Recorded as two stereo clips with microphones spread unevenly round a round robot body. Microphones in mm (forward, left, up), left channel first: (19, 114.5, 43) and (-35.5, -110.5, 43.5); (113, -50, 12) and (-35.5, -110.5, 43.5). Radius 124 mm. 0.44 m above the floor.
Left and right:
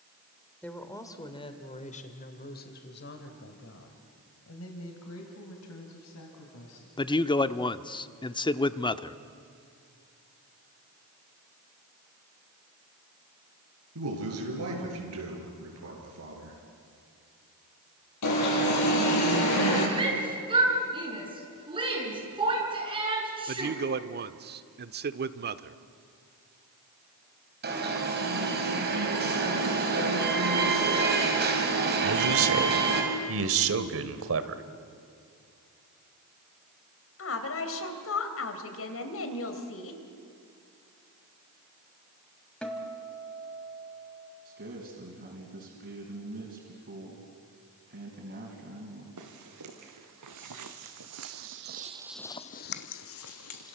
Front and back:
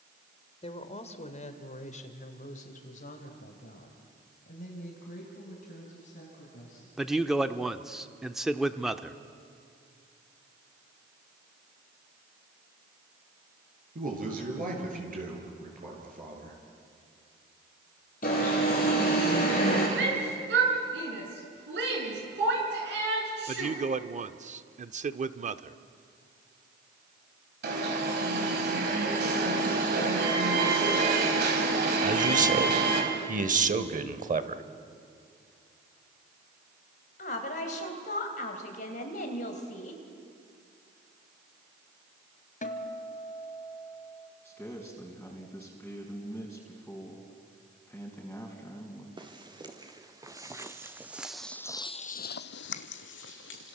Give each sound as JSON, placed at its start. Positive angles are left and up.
{"t": 0.6, "sound": "a woman speaking", "azimuth_deg": -5, "distance_m": 2.0}
{"t": 7.0, "sound": "a man speaking", "azimuth_deg": 85, "distance_m": 0.7}
{"t": 13.9, "sound": "a man speaking", "azimuth_deg": -125, "distance_m": 7.0}
{"t": 18.2, "sound": "an alarm", "azimuth_deg": 80, "distance_m": 8.0}
{"t": 20.0, "sound": "a shout", "azimuth_deg": -175, "distance_m": 7.0}
{"t": 23.5, "sound": "a man speaking", "azimuth_deg": -120, "distance_m": 1.0}
{"t": 27.6, "sound": "an alarm", "azimuth_deg": -150, "distance_m": 5.0}
{"t": 32.0, "sound": "a man speaking", "azimuth_deg": -120, "distance_m": 1.8}
{"t": 37.2, "sound": "a woman speaking", "azimuth_deg": 55, "distance_m": 3.0}
{"t": 42.6, "sound": "a guitar", "azimuth_deg": -10, "distance_m": 2.5}
{"t": 44.5, "sound": "a man speaking", "azimuth_deg": -60, "distance_m": 4.0}
{"t": 49.2, "sound": "footsteps", "azimuth_deg": -100, "distance_m": 4.5}